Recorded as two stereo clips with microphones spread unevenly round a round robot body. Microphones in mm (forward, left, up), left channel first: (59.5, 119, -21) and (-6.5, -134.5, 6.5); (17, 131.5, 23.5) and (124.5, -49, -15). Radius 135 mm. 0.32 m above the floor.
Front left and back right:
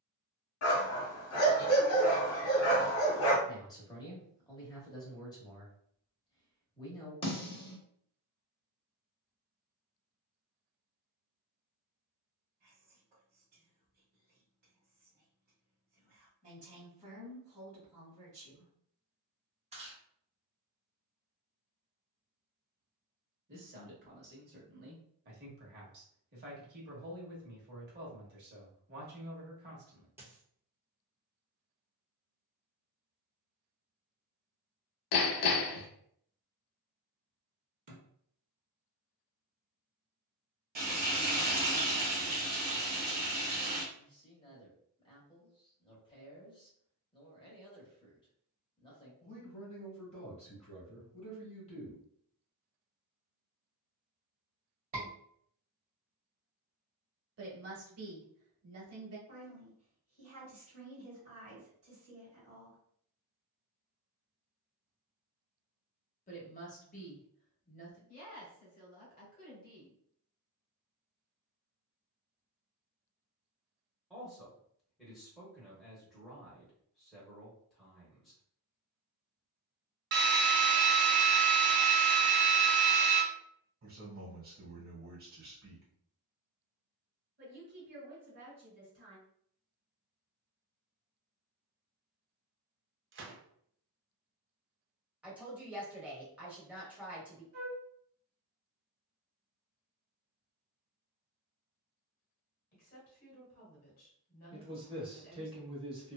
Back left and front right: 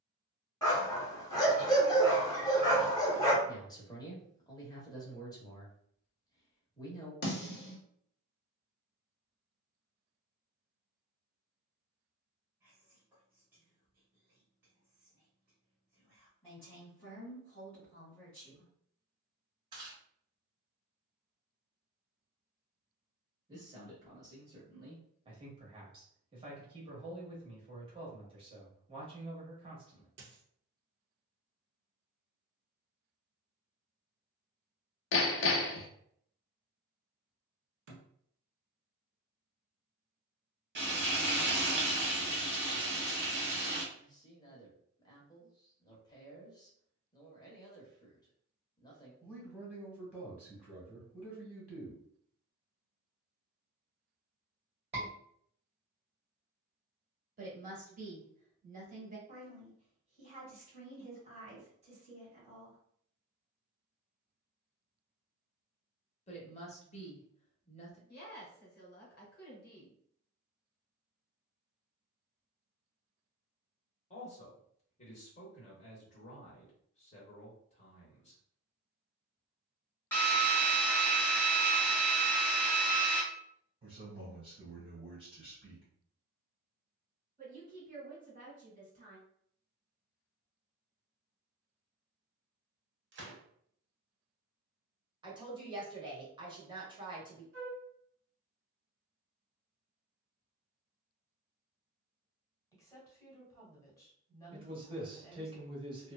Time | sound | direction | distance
0.6 | a dog barking | 45° left | 1.1 m
3.5 | a man speaking | 50° left | 1.0 m
7.2 | a snare drum | 120° left | 0.8 m
12.6 | whispering | 100° right | 0.9 m
16.4 | a woman speaking | 140° right | 1.4 m
19.7 | chewing | 50° right | 1.4 m
23.5 | a man speaking | 90° right | 0.9 m
25.2 | a man speaking | 80° right | 1.0 m
30.2 | a dropped coin | 25° right | 0.8 m
35.1 | hammering | 85° left | 0.5 m
37.9 | a thud | 45° right | 1.1 m
40.8 | frying | 50° right | 1.5 m
43.9 | a man speaking | 50° left | 1.0 m
49.2 | a man speaking | 30° left | 1.6 m
54.9 | a scream | 60° right | 1.8 m
57.4 | a woman speaking | 90° right | 1.2 m
59.3 | a woman speaking | 45° right | 1.8 m
66.3 | a woman speaking | 70° left | 1.0 m
68.1 | a woman speaking | 95° left | 1.4 m
74.1 | a man speaking | 145° left | 0.8 m
80.1 | a drill | 150° right | 0.9 m
83.8 | a man speaking | 70° right | 1.7 m
87.4 | a woman speaking | 55° right | 2.0 m
93.1 | a gunshot | 60° right | 0.8 m
95.2 | a woman speaking | 15° right | 1.1 m
97.5 | a flute | 55° right | 1.3 m
102.7 | a woman speaking | 40° left | 1.5 m
104.5 | a man speaking | 40° right | 1.0 m